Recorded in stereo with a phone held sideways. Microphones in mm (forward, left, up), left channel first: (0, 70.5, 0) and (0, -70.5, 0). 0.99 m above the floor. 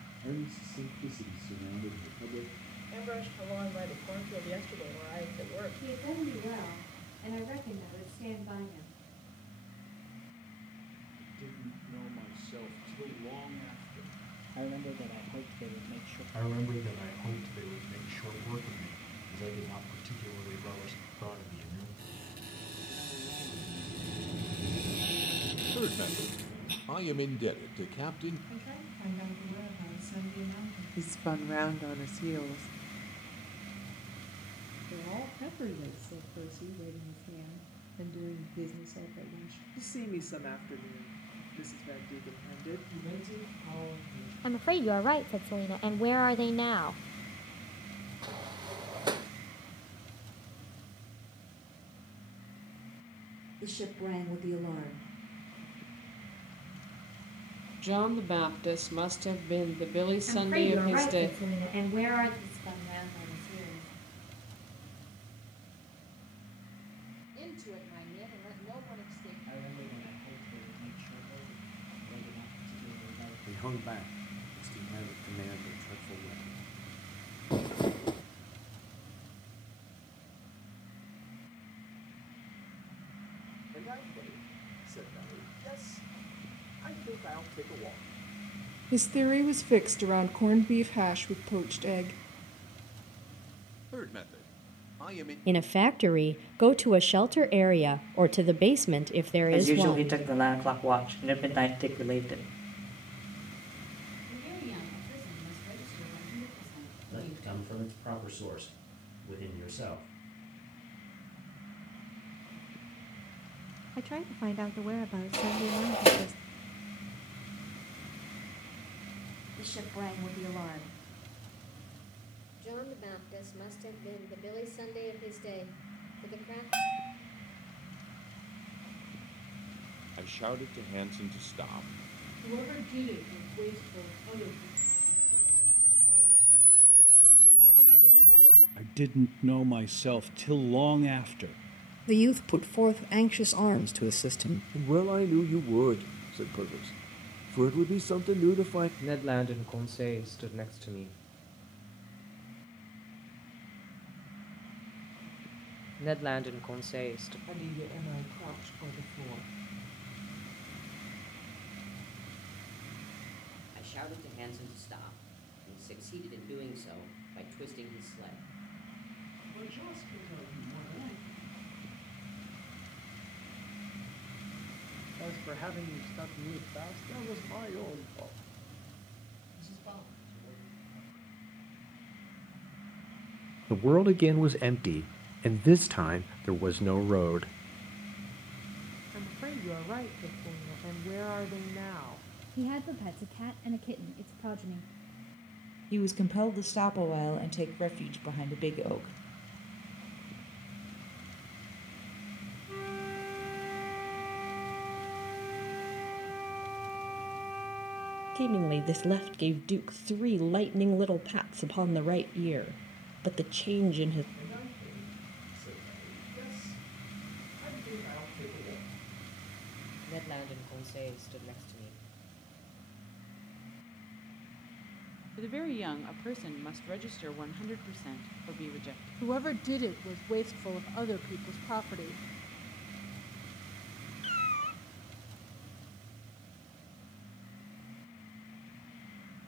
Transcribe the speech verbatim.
Ernest Simplicity surrounded her public. I brushed along by the cornfield yesterday where I was at work. He had done me well, and I reckoned I would stand by him. I didn't know myself till long after. I remember that I hoped they would make short. I remember that I hoped they would make short work of me, as I did not particularly relish the thought of the union. Third message. I am indebted to Captain. I tried to find out the whereabouts of the mountain. He spun round on his heels. They're all peppery, said Percy, waving his hand and doing business off at lunch. You'll see me some afternoon, Missus Van Degen ended. I'm afraid you are right, said Selina. And where are they now? The ship rang with the alarm. John the Baptist must have been the Billy I'm Sunday of his right, day. Selina. And where are these spun round on his heels? Into it, my men, and let no one escape. I remember when I hoped they would make sure of it. They did not particularly like it. They hung back as the man of command their dreadful weapon. And I think, said Nellie, yes, I think I'll take a walk. His theory was fixed around corned beef hash with poached egg. Third method. I am in, in a factory, go to a shelter area or to the basement if there is one. I usually took the nine o'clock watch, and at midnight tick relieved it. Let it come from its proper source, within yourself. I tried to find out the whereabouts of the mountain. The ship rang with the alarm. John the Baptist must have been the Billy Sunday of his day. For the craft. I shouted to Hansen to stop. Whoever did it was wasteful of other people. I didn't know myself till long after. The youth put forth anxious arms to assist him. Well, I knew you would, said Purvis. For it would be something new to find. Ned Land and Conseil stood next to me. Ned Land and Conseil stood. Anita and I crouched by the floor. I shouted to Hansen to stop, and succeeded in doing so by twisting his sled. But just because you want to. As for having you stuck me fast, that was my own fault. Missus Bond. The world again was empty, and this time there was no road. I'm afraid you are right, Victorina. And where are they now? He had for pets a cat and a kitten, its progeny. He was compelled to stop a while and take refuge behind a big oak. Seemingly, this left gave Duke three lightning little pats upon the right ear, but the change in his... Ned Land and Conseil stood next to me. For the very young, a person must register one hundred percent or be rejected. Whoever did it was wasteful of other people's property.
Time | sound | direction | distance
0.2 | a man speaking | 80° right | 2 m
2.9 | a woman speaking | 10° right (ahead or behind) | 4.5 m
5.8 | a woman speaking | 80° right | 8 m
11.2 | a man speaking | 35° right (ahead or behind) | 3.5 m
14.6 | a man speaking | 55° right (ahead or behind) | 1.5 m
16.3 | a man speaking | 5° right (ahead or behind) | 4.5 m
22.0 | a squeak | 85° right | 8.5 m
25.8 | a man speaking | 40° left (ahead or behind) | 1.1 m
28.5 | a woman speaking | 85° right | 5.5 m
31.0 | a woman speaking | 20° left (ahead or behind) | 1.3 m
34.9 | a woman speaking | 80° right | 1.6 m
39.8 | a woman speaking | 80° left | 1.9 m
42.9 | a woman speaking | 50° right (ahead or behind) | 8 m
44.4 | a woman speaking | 35° left (ahead or behind) | 0.7 m
48.2 | a sliding door | 30° right (ahead or behind) | 0.9 m
53.6 | a woman speaking | 65° right (ahead or behind) | 3 m
57.8 | a woman speaking | 45° right (ahead or behind) | 1.9 m
60.3 | a woman speaking | 85° right | 9 m
62.4 | a woman speaking | 45° right (ahead or behind) | 6.5 m
67.3 | a woman speaking | 25° right (ahead or behind) | 3.5 m
69.5 | a man speaking | 75° right (ahead or behind) | 7 m
73.5 | a man speaking | 15° left (ahead or behind) | 2.5 m
77.5 | crumpling | 30° left (ahead or behind) | 0.7 m
83.7 | a man speaking | 25° right (ahead or behind) | 3.5 m
88.9 | a woman speaking | 55° right (ahead or behind) | 1.0 m
93.9 | a man speaking | centre (ahead or behind) | 1.5 m
95.5 | a woman speaking | 50° right (ahead or behind) | 0.6 m
99.5 | a man speaking | 10° right (ahead or behind) | 3.5 m
104.3 | a woman speaking | 50° right (ahead or behind) | 9.5 m
107.1 | a man speaking | 75° right (ahead or behind) | 6 m
114.0 | a woman speaking | 5° right (ahead or behind) | 0.8 m
115.3 | a sliding door | 45° left (ahead or behind) | 2.5 m
119.6 | a woman speaking | 10° right (ahead or behind) | 3.5 m
122.6 | a woman speaking | 65° left (ahead or behind) | 2.5 m
126.7 | a bell | 10° right (ahead or behind) | 0.9 m
130.2 | a man speaking | 50° right (ahead or behind) | 0.7 m
132.4 | a woman speaking | 75° right (ahead or behind) | 4.5 m
134.8 | a camera shutter | 30° right (ahead or behind) | 0.9 m
138.8 | a man speaking | 55° right (ahead or behind) | 0.5 m
142.1 | a man speaking | 60° left (ahead or behind) | 0.6 m
144.7 | a man speaking | 40° right (ahead or behind) | 0.7 m
149.0 | a man speaking | 5° left (ahead or behind) | 1.2 m
156.0 | a man speaking | 5° left (ahead or behind) | 1.0 m
157.5 | a woman speaking | 50° right (ahead or behind) | 4.5 m
163.8 | a man speaking | 65° right (ahead or behind) | 3 m
169.5 | a woman speaking | 75° right (ahead or behind) | 8 m
175.2 | a man speaking | 5° right (ahead or behind) | 2.5 m
179.6 | a man speaking | 80° right | 6.5 m
183.7 | a man speaking | 10° right (ahead or behind) | 0.7 m
189.1 | a woman speaking | 20° right (ahead or behind) | 1.1 m
192.6 | a woman speaking | 70° right (ahead or behind) | 0.8 m
195.9 | a woman speaking | 50° left (ahead or behind) | 1.2 m
202.7 | a flute | 5° right (ahead or behind) | 0.8 m
208.3 | a woman speaking | 50° right (ahead or behind) | 0.9 m
214.3 | a man speaking | 80° right | 6 m
220.1 | a man speaking | 50° left (ahead or behind) | 2 m
225.4 | a woman speaking | 5° left (ahead or behind) | 1.3 m
229.2 | a woman speaking | 25° left (ahead or behind) | 0.8 m
234.2 | a cat meowing | 50° left (ahead or behind) | 0.5 m